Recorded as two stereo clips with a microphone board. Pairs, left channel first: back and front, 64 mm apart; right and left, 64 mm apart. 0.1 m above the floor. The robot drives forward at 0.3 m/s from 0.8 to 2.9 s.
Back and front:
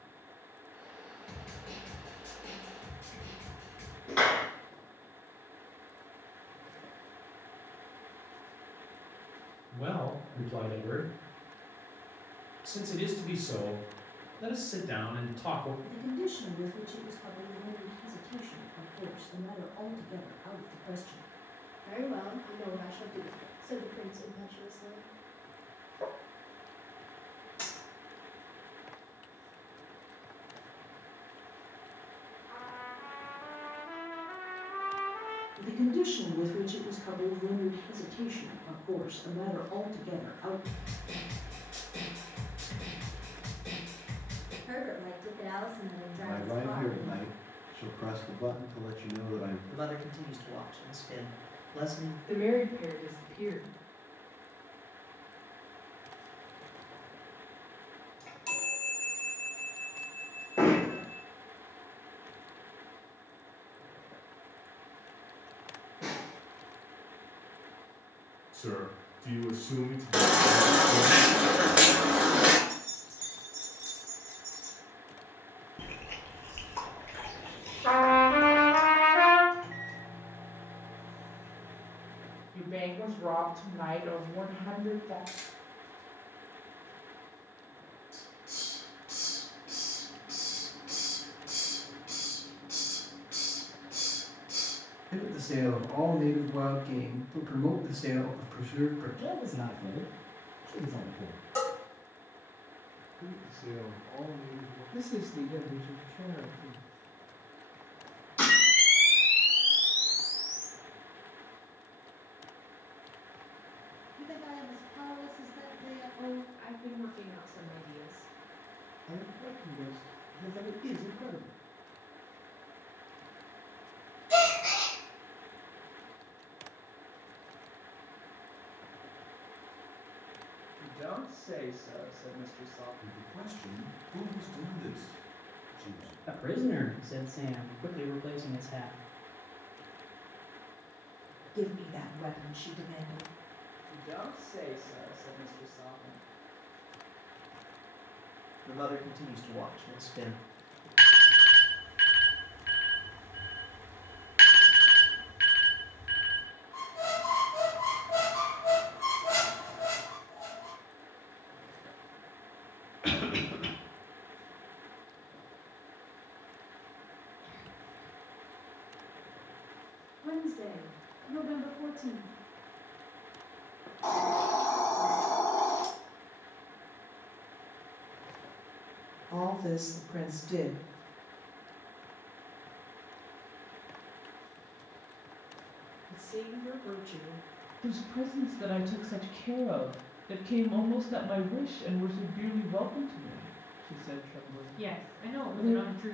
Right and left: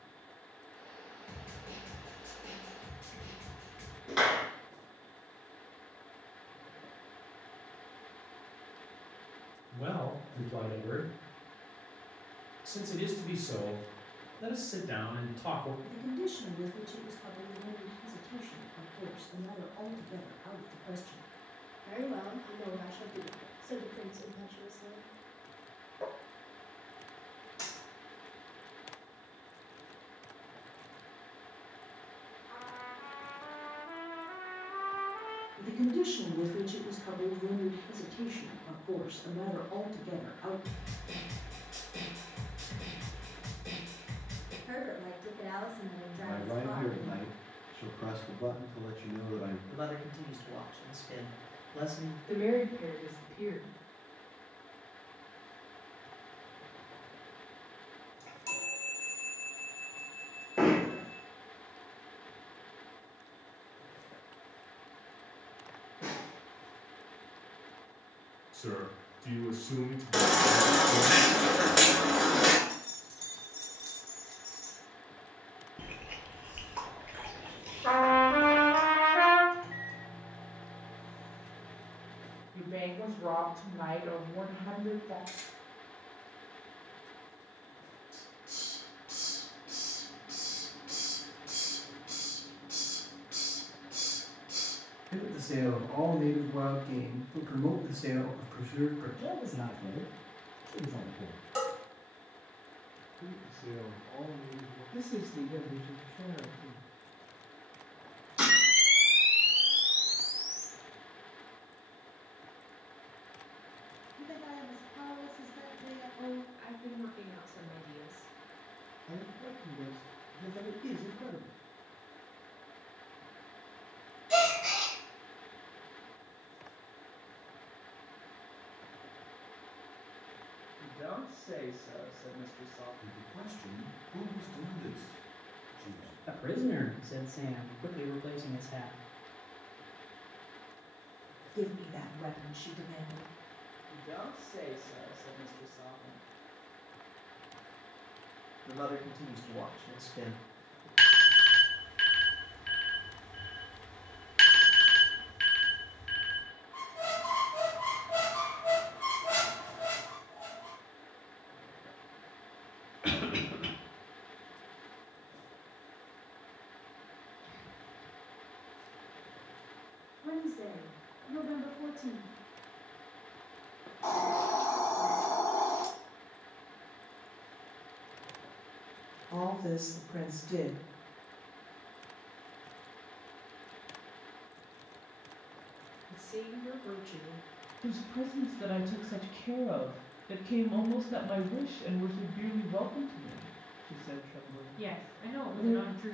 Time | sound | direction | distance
1.3 | a snare drum | 105° left | 0.9 m
4.1 | a clap | 170° left | 1.1 m
9.7 | a man speaking | 125° right | 1.8 m
15.8 | a woman speaking | 175° right | 1.2 m
21.9 | a woman speaking | 150° right | 1.6 m
26.0 | tapping | 15° right | 0.7 m
27.6 | a dropped coin | 115° right | 1.3 m
32.5 | a trumpet | 115° right | 1.2 m
35.6 | a woman speaking | 155° left | 1.3 m
40.6 | a snare drum | 175° right | 1.7 m
44.7 | a woman speaking | 50° left | 1.1 m
46.2 | a man speaking | 175° right | 1.3 m
49.7 | a man speaking | 85° left | 1.1 m
52.3 | a woman speaking | 130° right | 2.0 m
58.2 | a chime | 110° right | 0.8 m
60.6 | hammering | 170° right | 0.6 m
66.0 | a snare drum | 85° right | 0.7 m
68.5 | a man speaking | straight behind | 1.7 m
70.1 | a baby crying | 10° right | 0.5 m
72.7 | keys jangling | 170° right | 1.1 m
75.8 | chewing | 145° left | 0.5 m
77.8 | a trumpet | 145° right | 1.4 m
79.5 | a microwave | 75° left | 1.1 m
82.5 | a woman speaking | 120° left | 1.1 m
85.3 | a camera shutter | 75° left | 1.5 m
88.1 | a hiss | 140° right | 1.0 m
95.1 | a man speaking | 95° left | 1.1 m
99.2 | a man speaking | 165° right | 1.9 m
101.5 | a bell | 160° left | 1.9 m
103.2 | a man speaking | 145° left | 1.9 m
104.9 | a man speaking | 95° right | 1.3 m
108.4 | a camera shutter | 140° left | 1.8 m
114.2 | a man speaking | 75° right | 1.7 m
116.2 | a woman speaking | 165° left | 1.3 m
119.1 | a man speaking | 85° left | 1.7 m
124.3 | a gasp | 30° left | 0.9 m
130.8 | a woman speaking | 155° right | 1.6 m
133.0 | a man speaking | 75° left | 1.1 m
136.3 | a man speaking | 145° right | 1.6 m
141.5 | a woman speaking | 160° right | 1.9 m
143.9 | a woman speaking | 145° right | 1.9 m
148.7 | a man speaking | 15° right | 1.2 m
151.0 | an alarm | 15° right | 0.8 m
156.7 | a squeak | 145° right | 0.5 m
163.0 | a cough | 115° left | 1.2 m
167.2 | whispering | 155° right | 1.6 m
170.2 | a woman speaking | 160° left | 1.6 m
173.9 | a hiss | 135° right | 0.6 m
179.3 | a woman speaking | 70° right | 1.3 m
186.1 | a woman speaking | 175° left | 1.5 m
187.8 | a woman speaking | 35° right | 1.1 m
194.8 | a woman speaking | 35° right | 1.4 m